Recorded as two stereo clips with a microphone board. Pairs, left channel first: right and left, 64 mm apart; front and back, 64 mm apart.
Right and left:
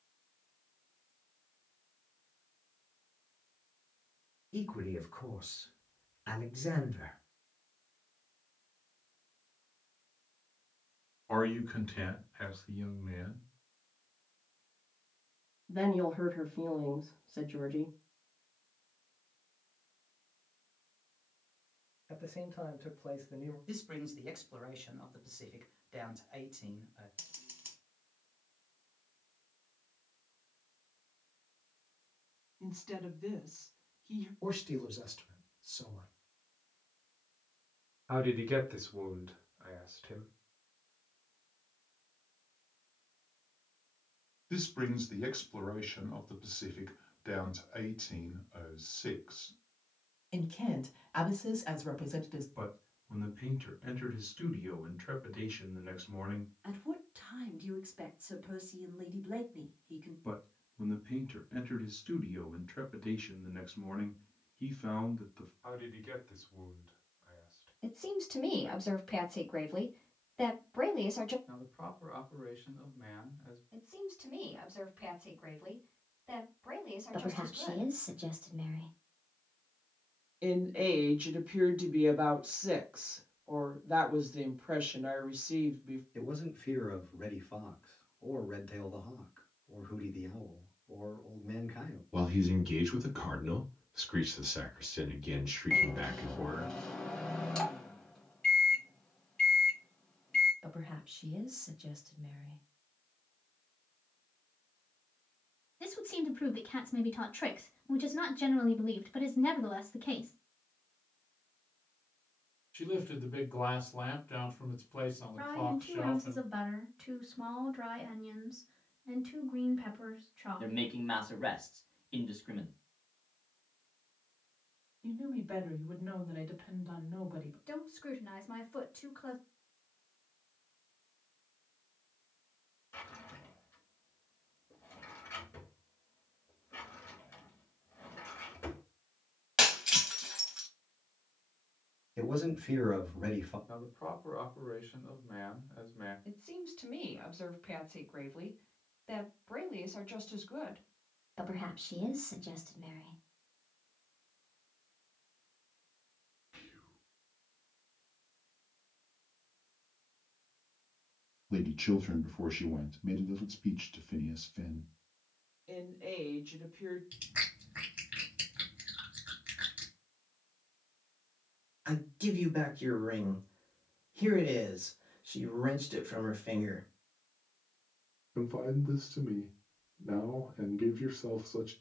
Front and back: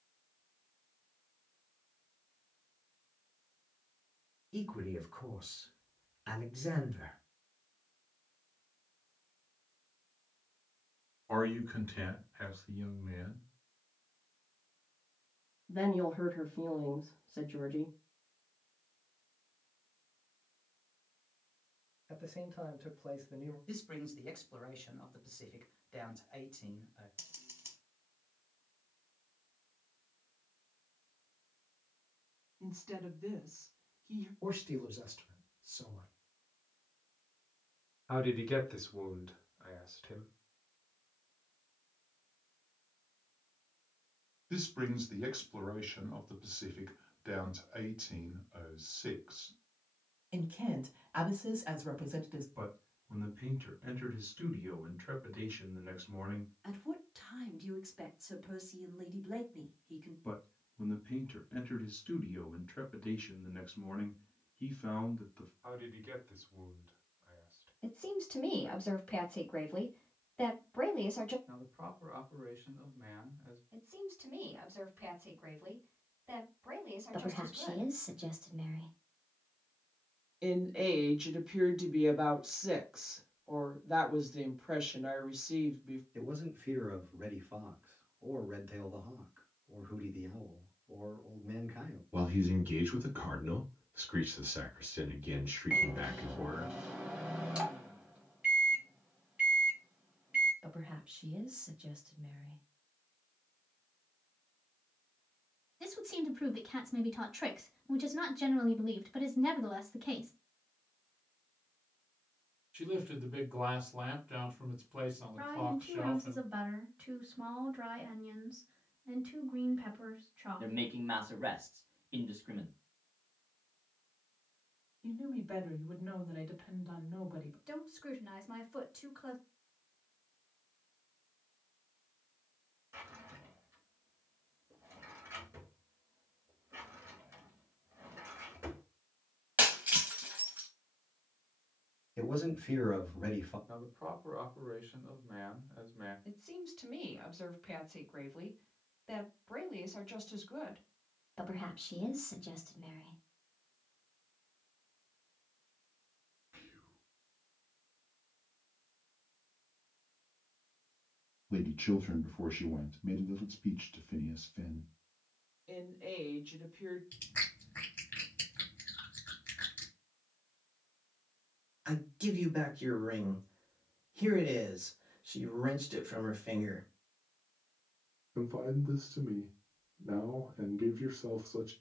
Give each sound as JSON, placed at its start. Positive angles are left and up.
{"t": 4.5, "sound": "a man speaking", "azimuth_deg": -85, "distance_m": 1.3}
{"t": 11.3, "sound": "a man speaking", "azimuth_deg": -155, "distance_m": 2.0}
{"t": 15.7, "sound": "a woman speaking", "azimuth_deg": -25, "distance_m": 1.1}
{"t": 22.1, "sound": "a man speaking", "azimuth_deg": -105, "distance_m": 1.5}
{"t": 23.7, "sound": "a man speaking", "azimuth_deg": 35, "distance_m": 0.9}
{"t": 27.2, "sound": "scissors", "azimuth_deg": 140, "distance_m": 0.7}
{"t": 32.6, "sound": "a woman speaking", "azimuth_deg": 170, "distance_m": 1.9}
{"t": 34.4, "sound": "a man speaking", "azimuth_deg": 180, "distance_m": 1.8}
{"t": 38.1, "sound": "a man speaking", "azimuth_deg": 70, "distance_m": 1.1}
{"t": 44.5, "sound": "a man speaking", "azimuth_deg": -135, "distance_m": 1.1}
{"t": 50.3, "sound": "a woman speaking", "azimuth_deg": -155, "distance_m": 1.1}
{"t": 52.5, "sound": "a man speaking", "azimuth_deg": 150, "distance_m": 1.8}
{"t": 56.6, "sound": "a woman speaking", "azimuth_deg": 95, "distance_m": 1.1}
{"t": 60.2, "sound": "a man speaking", "azimuth_deg": -40, "distance_m": 1.2}
{"t": 65.6, "sound": "a man speaking", "azimuth_deg": 150, "distance_m": 2.0}
{"t": 67.8, "sound": "a woman speaking", "azimuth_deg": -15, "distance_m": 1.0}
{"t": 71.5, "sound": "a man speaking", "azimuth_deg": 180, "distance_m": 1.9}
{"t": 73.7, "sound": "a woman speaking", "azimuth_deg": 140, "distance_m": 2.0}
{"t": 77.1, "sound": "a woman speaking", "azimuth_deg": 120, "distance_m": 1.0}
{"t": 80.4, "sound": "a woman speaking", "azimuth_deg": 115, "distance_m": 1.0}
{"t": 86.1, "sound": "a man speaking", "azimuth_deg": -150, "distance_m": 1.6}
{"t": 92.1, "sound": "a man speaking", "azimuth_deg": 165, "distance_m": 1.8}
{"t": 95.7, "sound": "a microwave", "azimuth_deg": -155, "distance_m": 1.0}
{"t": 100.6, "sound": "a woman speaking", "azimuth_deg": 150, "distance_m": 1.0}
{"t": 105.8, "sound": "a woman speaking", "azimuth_deg": -95, "distance_m": 1.7}
{"t": 112.7, "sound": "a man speaking", "azimuth_deg": -125, "distance_m": 1.4}
{"t": 115.4, "sound": "a woman speaking", "azimuth_deg": 160, "distance_m": 1.0}
{"t": 120.6, "sound": "a man speaking", "azimuth_deg": -165, "distance_m": 1.2}
{"t": 125.0, "sound": "a woman speaking", "azimuth_deg": 100, "distance_m": 1.4}
{"t": 127.7, "sound": "a woman speaking", "azimuth_deg": -110, "distance_m": 1.4}
{"t": 132.9, "sound": "a drawer", "azimuth_deg": -140, "distance_m": 1.1}
{"t": 139.6, "sound": "breaking glass", "azimuth_deg": 160, "distance_m": 0.7}
{"t": 142.2, "sound": "a man speaking", "azimuth_deg": 35, "distance_m": 1.0}
{"t": 143.7, "sound": "a man speaking", "azimuth_deg": -135, "distance_m": 1.1}
{"t": 146.2, "sound": "a woman speaking", "azimuth_deg": -85, "distance_m": 1.0}
{"t": 151.4, "sound": "a woman speaking", "azimuth_deg": -55, "distance_m": 1.2}
{"t": 156.5, "sound": "whispering", "azimuth_deg": 160, "distance_m": 1.7}
{"t": 161.5, "sound": "a man speaking", "azimuth_deg": -5, "distance_m": 1.0}
{"t": 165.7, "sound": "a woman speaking", "azimuth_deg": 130, "distance_m": 1.6}
{"t": 167.1, "sound": "chewing", "azimuth_deg": 40, "distance_m": 0.9}
{"t": 171.8, "sound": "a man speaking", "azimuth_deg": 120, "distance_m": 1.1}
{"t": 178.3, "sound": "a man speaking", "azimuth_deg": -175, "distance_m": 1.3}